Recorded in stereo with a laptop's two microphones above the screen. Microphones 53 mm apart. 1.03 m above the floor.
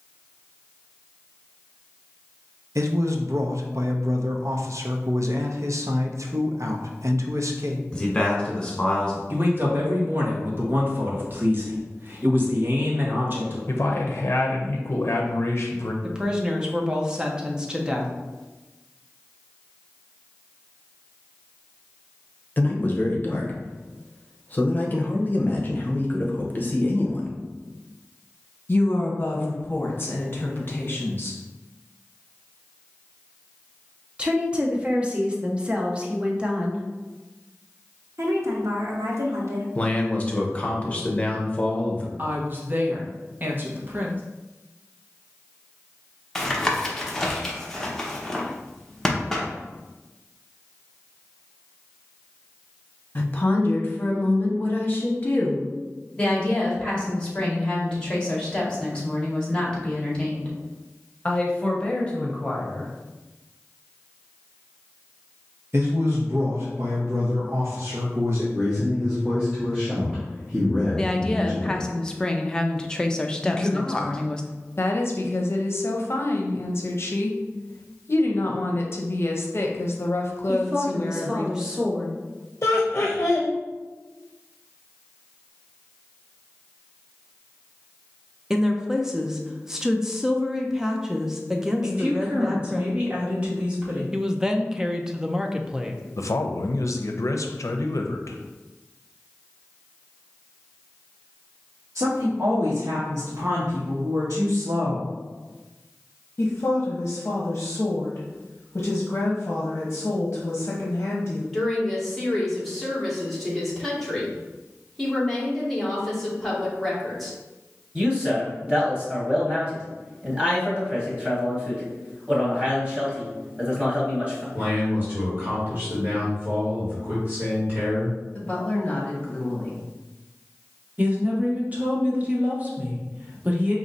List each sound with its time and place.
2.8 s a man speaking: 65° right (ahead or behind), 0.5 m
7.9 s a man speaking: 20° left (ahead or behind), 1.0 m
9.3 s a man speaking: 40° right (ahead or behind), 1.4 m
13.7 s a man speaking: 50° left (ahead or behind), 0.6 m
16.0 s a woman speaking: 15° right (ahead or behind), 0.9 m
22.6 s a man speaking: 35° left (ahead or behind), 0.9 m
28.7 s a woman speaking: 45° left (ahead or behind), 1.2 m
34.2 s a woman speaking: 20° right (ahead or behind), 0.6 m
38.2 s a woman speaking: 60° right (ahead or behind), 1.1 m
39.8 s a man speaking: 25° left (ahead or behind), 0.9 m
42.2 s a woman speaking: 35° right (ahead or behind), 1.0 m
46.4 s tapping: 10° left (ahead or behind), 1.0 m
53.1 s a woman speaking: 35° left (ahead or behind), 1.3 m
56.2 s a woman speaking: 15° left (ahead or behind), 1.8 m
61.2 s a man speaking: 20° left (ahead or behind), 0.9 m
65.7 s a man speaking: 50° right (ahead or behind), 0.9 m
68.5 s a man speaking: 10° right (ahead or behind), 1.6 m
71.0 s a woman speaking: 15° left (ahead or behind), 0.6 m
73.4 s a man speaking: 15° left (ahead or behind), 0.6 m
74.8 s a woman speaking: 50° left (ahead or behind), 0.6 m
80.5 s a woman speaking: 10° right (ahead or behind), 0.8 m
82.6 s laughter: 45° left (ahead or behind), 0.6 m
88.5 s a woman speaking: 10° right (ahead or behind), 0.6 m
91.8 s a woman speaking: 25° right (ahead or behind), 1.7 m
94.1 s a man speaking: 10° right (ahead or behind), 0.5 m
96.2 s a man speaking: 75° left (ahead or behind), 0.6 m
102.0 s a woman speaking: 80° right, 1.1 m
106.4 s a woman speaking: 40° left (ahead or behind), 1.1 m
111.5 s a woman speaking: 5° left (ahead or behind), 1.9 m
118.0 s a man speaking: 20° right (ahead or behind), 1.0 m
124.5 s a man speaking: 40° right (ahead or behind), 2 m
128.3 s a woman speaking: 25° left (ahead or behind), 1.9 m
131.0 s a woman speaking: 30° right (ahead or behind), 0.8 m